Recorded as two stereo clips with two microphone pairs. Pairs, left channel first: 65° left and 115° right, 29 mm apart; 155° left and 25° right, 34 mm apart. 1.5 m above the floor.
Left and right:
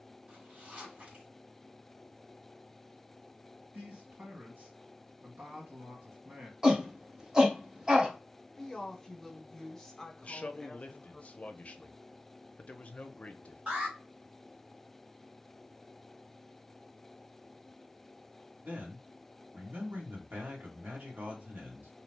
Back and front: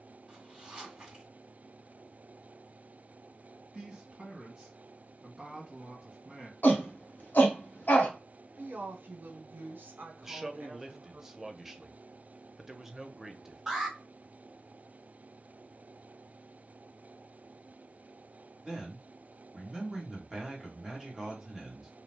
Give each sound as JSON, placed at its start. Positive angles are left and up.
{"t": 0.3, "sound": "a zipper", "azimuth_deg": -110, "distance_m": 1.6}
{"t": 3.7, "sound": "a man speaking", "azimuth_deg": -90, "distance_m": 1.4}
{"t": 6.6, "sound": "a shout", "azimuth_deg": 180, "distance_m": 0.9}
{"t": 8.6, "sound": "a woman speaking", "azimuth_deg": -15, "distance_m": 0.9}
{"t": 10.2, "sound": "a man speaking", "azimuth_deg": 55, "distance_m": 0.5}
{"t": 13.7, "sound": "an alarm", "azimuth_deg": -110, "distance_m": 1.4}
{"t": 18.6, "sound": "a man speaking", "azimuth_deg": -115, "distance_m": 1.2}